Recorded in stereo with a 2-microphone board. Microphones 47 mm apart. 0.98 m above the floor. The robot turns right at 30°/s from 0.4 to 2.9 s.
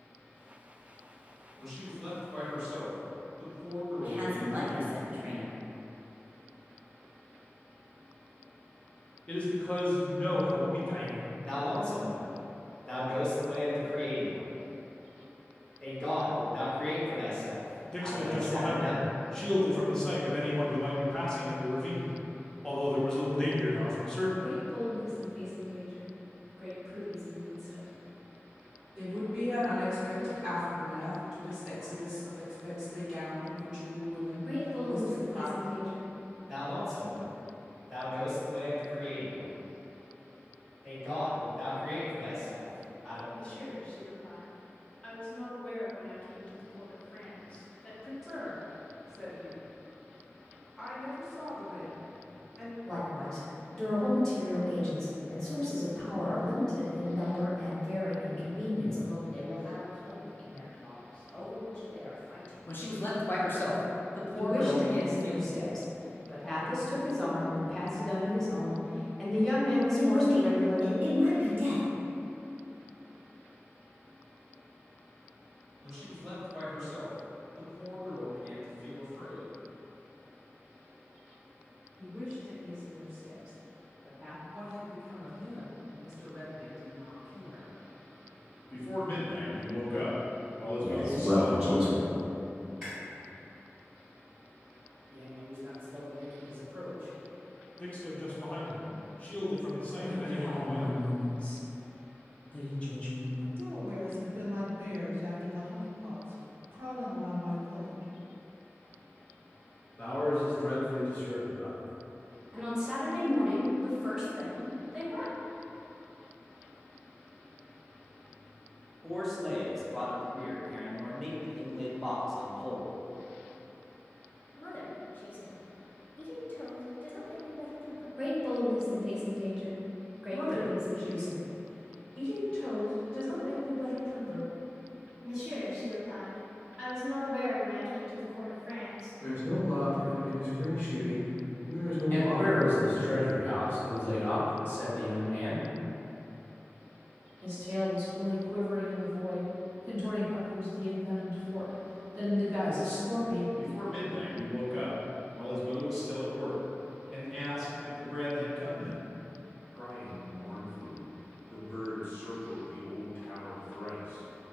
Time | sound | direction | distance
1.6 | a man speaking | 175° left | 1.1 m
4.0 | a woman speaking | 35° right (ahead or behind) | 0.6 m
9.3 | a man speaking | 25° left (ahead or behind) | 0.5 m
11.5 | a man speaking | 20° left (ahead or behind) | 0.7 m
17.9 | a man speaking | 15° left (ahead or behind) | 0.5 m
24.4 | a woman speaking | 5° right (ahead or behind) | 1.3 m
28.9 | a woman speaking | 15° right (ahead or behind) | 1.6 m
34.5 | a woman speaking | 5° right (ahead or behind) | 1.7 m
36.5 | a man speaking | 5° right (ahead or behind) | 1.7 m
43.3 | a woman speaking | 25° left (ahead or behind) | 0.6 m
48.2 | a woman speaking | 5° right (ahead or behind) | 0.7 m
52.9 | a woman speaking | 10° left (ahead or behind) | 1.0 m
59.3 | a man speaking | 25° left (ahead or behind) | 0.9 m
62.7 | a man speaking | 50° left (ahead or behind) | 0.5 m
64.4 | a woman speaking | 10° left (ahead or behind) | 0.7 m
70.0 | a woman speaking | 40° right (ahead or behind) | 1.0 m
75.8 | a man speaking | 5° right (ahead or behind) | 1.6 m
82.0 | a woman speaking | centre (ahead or behind) | 1.1 m
84.5 | a woman speaking | 10° right (ahead or behind) | 1.7 m
88.7 | a man speaking | 45° left (ahead or behind) | 0.9 m
90.8 | a man speaking | 15° right (ahead or behind) | 1.3 m
92.8 | chewing | 10° right (ahead or behind) | 1.6 m
95.1 | a man speaking | 45° right (ahead or behind) | 1.0 m
97.8 | a man speaking | 30° left (ahead or behind) | 0.7 m
100.0 | a woman speaking | 25° left (ahead or behind) | 0.5 m
103.6 | a woman speaking | 50° right (ahead or behind) | 0.6 m
110.0 | a man speaking | 35° left (ahead or behind) | 0.7 m
112.5 | a woman speaking | 10° right (ahead or behind) | 0.7 m
119.0 | a man speaking | centre (ahead or behind) | 0.6 m
124.6 | a woman speaking | 45° left (ahead or behind) | 0.6 m
128.2 | a woman speaking | 15° right (ahead or behind) | 0.6 m
130.3 | a woman speaking | 15° left (ahead or behind) | 1.1 m
135.2 | a woman speaking | 15° right (ahead or behind) | 1.7 m
139.2 | a man speaking | 45° left (ahead or behind) | 0.9 m
142.1 | a man speaking | 45° left (ahead or behind) | 1.3 m
147.4 | a woman speaking | 35° right (ahead or behind) | 1.5 m
153.6 | a man speaking | centre (ahead or behind) | 1.0 m
159.7 | a man speaking | 55° left (ahead or behind) | 0.8 m